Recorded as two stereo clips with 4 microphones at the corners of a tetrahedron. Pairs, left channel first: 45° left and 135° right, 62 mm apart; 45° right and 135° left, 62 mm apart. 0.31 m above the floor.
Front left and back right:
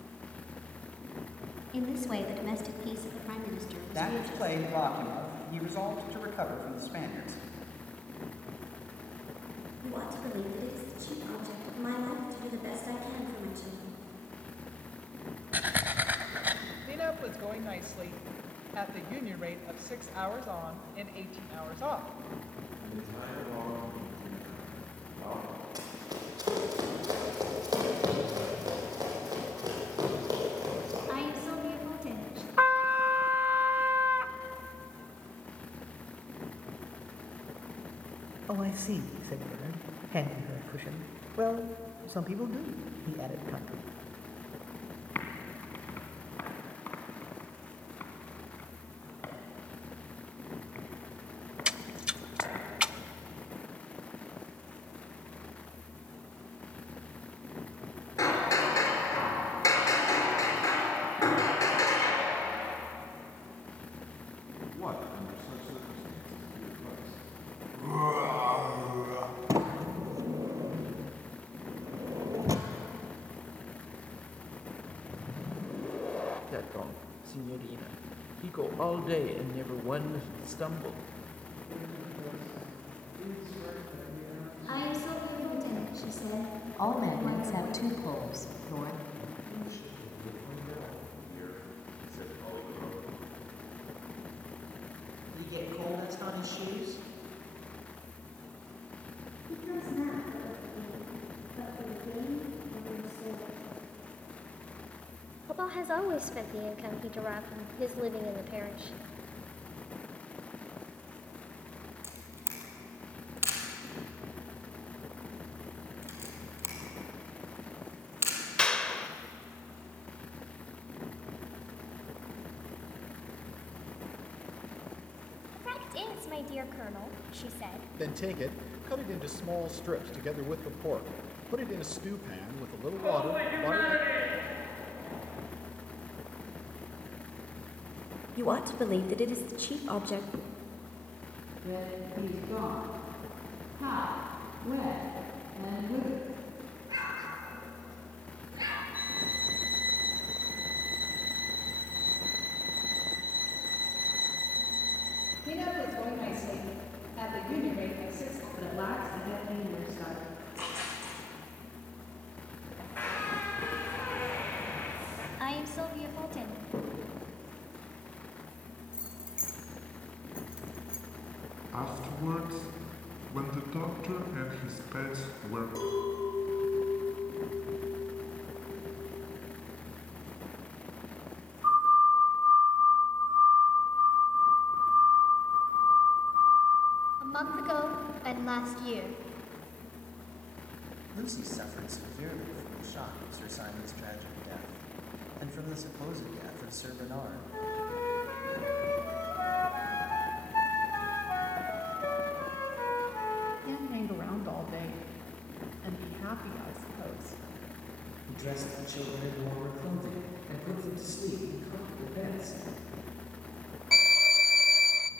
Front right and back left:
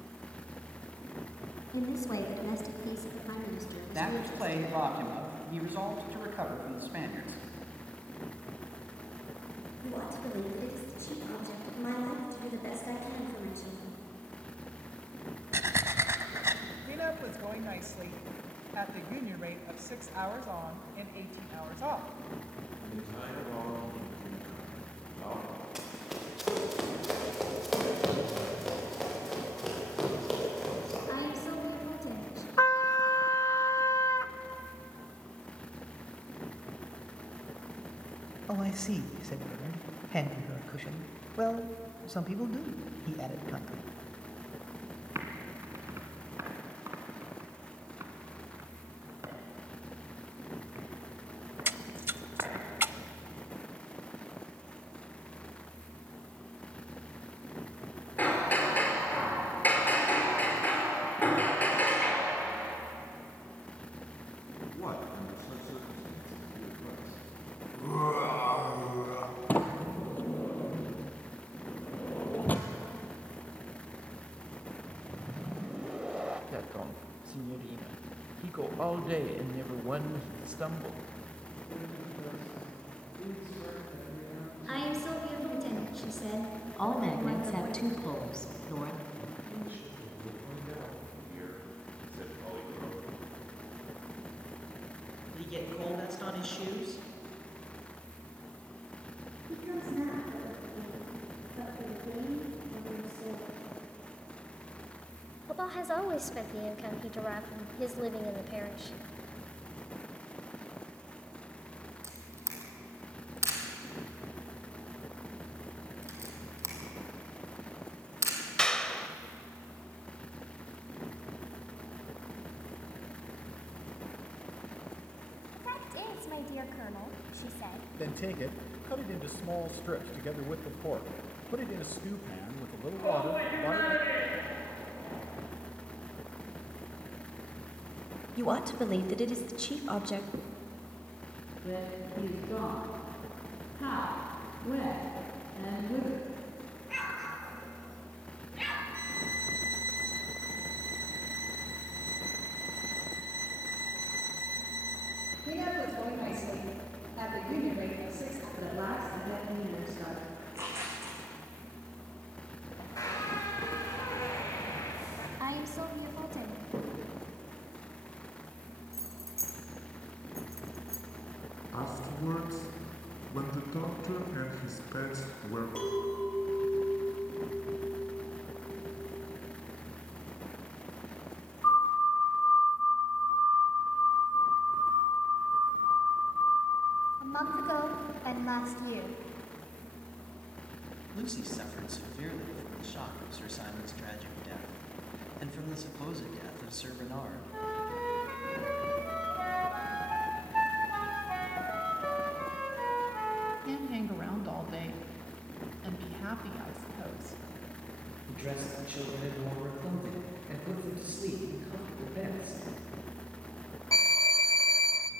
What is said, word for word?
In this way, the domestic peace of the Prime Minister was That which Clay robbed him of, he resolved to recover from the Spaniards. You ought to believe that it is the chief object of my life to do the best I can for my children. Cleanup was going nicely at the union rate of six hours on and eighteen hours off. The entire wall. I am Sylvia Voltage. Oh, I see, said Bernard, handing her a cushion. Well, some people do, he added kindly. Signorina, he go all day and never one stumble. I am Sylvia Lieutenant, she said. All magnets have two poles, Nora. Did he get coal dust on his shoes? He comes now, but for the game or for the sword. Papa has always spent the income he derived from his living in the parish. The fact is, my dear Colonel, she said. Then take it, cut it into small strips together with the pork. Put it in a stew pan with a little water, water. You ought to believe that it is the chief object. But he is gone. How? When? And whither? Cleanup was going nicely at the union rate of six, but at last the head cleaner started. I am Sylvia Fulton. Afterwards, when the doctor and his pets were... A month ago and last year. Lucy suffered severely from the shock of Sir Simon's tragic death, and from the supposed death of Sir Bernard. Happy, I suppose. He dressed the children in warmer clothing and put them to sleep in comfortable beds.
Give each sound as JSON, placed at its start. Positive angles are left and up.
{"t": 1.7, "sound": "a woman speaking", "azimuth_deg": -35, "distance_m": 2.5}
{"t": 3.9, "sound": "a man speaking", "azimuth_deg": 85, "distance_m": 2.5}
{"t": 9.8, "sound": "a woman speaking", "azimuth_deg": -90, "distance_m": 5.5}
{"t": 15.5, "sound": "breathing", "azimuth_deg": 170, "distance_m": 1.0}
{"t": 16.9, "sound": "a woman speaking", "azimuth_deg": 165, "distance_m": 1.4}
{"t": 22.8, "sound": "a man speaking", "azimuth_deg": -115, "distance_m": 8.5}
{"t": 25.8, "sound": "running footsteps", "azimuth_deg": -140, "distance_m": 5.0}
{"t": 31.1, "sound": "a woman speaking", "azimuth_deg": -60, "distance_m": 4.0}
{"t": 32.6, "sound": "a trumpet", "azimuth_deg": -75, "distance_m": 0.6}
{"t": 38.5, "sound": "a man speaking", "azimuth_deg": -115, "distance_m": 1.3}
{"t": 45.1, "sound": "typing on a keyboard", "azimuth_deg": 100, "distance_m": 2.0}
{"t": 51.6, "sound": "a splash", "azimuth_deg": 160, "distance_m": 0.5}
{"t": 58.2, "sound": "hammering", "azimuth_deg": 20, "distance_m": 5.5}
{"t": 64.7, "sound": "a man speaking", "azimuth_deg": -20, "distance_m": 2.0}
{"t": 67.7, "sound": "laughter", "azimuth_deg": -90, "distance_m": 3.0}
{"t": 69.5, "sound": "a sliding door", "azimuth_deg": -105, "distance_m": 1.6}
{"t": 74.5, "sound": "a whoosh", "azimuth_deg": 85, "distance_m": 1.2}
{"t": 76.5, "sound": "a woman speaking", "azimuth_deg": 95, "distance_m": 1.0}
{"t": 81.7, "sound": "a woman speaking", "azimuth_deg": -100, "distance_m": 8.0}
{"t": 84.7, "sound": "a woman speaking", "azimuth_deg": 40, "distance_m": 5.0}
{"t": 86.8, "sound": "a woman speaking", "azimuth_deg": 30, "distance_m": 3.0}
{"t": 89.2, "sound": "a man speaking", "azimuth_deg": 80, "distance_m": 4.5}
{"t": 95.3, "sound": "a man speaking", "azimuth_deg": -125, "distance_m": 4.5}
{"t": 99.5, "sound": "a woman speaking", "azimuth_deg": 90, "distance_m": 4.5}
{"t": 105.5, "sound": "a woman speaking", "azimuth_deg": -125, "distance_m": 0.9}
{"t": 112.0, "sound": "a camera shutter", "azimuth_deg": 175, "distance_m": 3.0}
{"t": 118.6, "sound": "a clap", "azimuth_deg": 5, "distance_m": 1.1}
{"t": 125.5, "sound": "a woman speaking", "azimuth_deg": -50, "distance_m": 1.6}
{"t": 128.0, "sound": "a man speaking", "azimuth_deg": -70, "distance_m": 1.0}
{"t": 133.0, "sound": "a shout", "azimuth_deg": -80, "distance_m": 6.0}
{"t": 138.4, "sound": "a woman speaking", "azimuth_deg": 15, "distance_m": 1.2}
{"t": 140.3, "sound": "a crack", "azimuth_deg": 145, "distance_m": 1.6}
{"t": 141.6, "sound": "a woman speaking", "azimuth_deg": -100, "distance_m": 3.5}
{"t": 146.9, "sound": "an explosion", "azimuth_deg": -135, "distance_m": 3.0}
{"t": 148.9, "sound": "a violin", "azimuth_deg": 170, "distance_m": 1.6}
{"t": 155.4, "sound": "a woman speaking", "azimuth_deg": 115, "distance_m": 9.5}
{"t": 158.6, "sound": "a woman speaking", "azimuth_deg": 110, "distance_m": 3.5}
{"t": 160.4, "sound": "tearing paper", "azimuth_deg": 180, "distance_m": 10.0}
{"t": 162.7, "sound": "a squeak", "azimuth_deg": -20, "distance_m": 4.0}
{"t": 165.4, "sound": "a woman speaking", "azimuth_deg": 120, "distance_m": 1.9}
{"t": 166.7, "sound": "a crack", "azimuth_deg": 105, "distance_m": 6.5}
{"t": 168.9, "sound": "keys jangling", "azimuth_deg": 155, "distance_m": 2.0}
{"t": 171.7, "sound": "a man speaking", "azimuth_deg": -65, "distance_m": 3.5}
{"t": 175.8, "sound": "a clink", "azimuth_deg": 30, "distance_m": 3.5}
{"t": 181.6, "sound": "a siren", "azimuth_deg": -105, "distance_m": 8.5}
{"t": 187.2, "sound": "a woman speaking", "azimuth_deg": -30, "distance_m": 1.9}
{"t": 191.1, "sound": "a man speaking", "azimuth_deg": -120, "distance_m": 2.0}
{"t": 197.5, "sound": "a flute", "azimuth_deg": 60, "distance_m": 2.5}
{"t": 203.7, "sound": "a woman speaking", "azimuth_deg": 55, "distance_m": 1.4}
{"t": 208.3, "sound": "a man speaking", "azimuth_deg": 70, "distance_m": 6.0}
{"t": 213.9, "sound": "a violin", "azimuth_deg": -50, "distance_m": 0.6}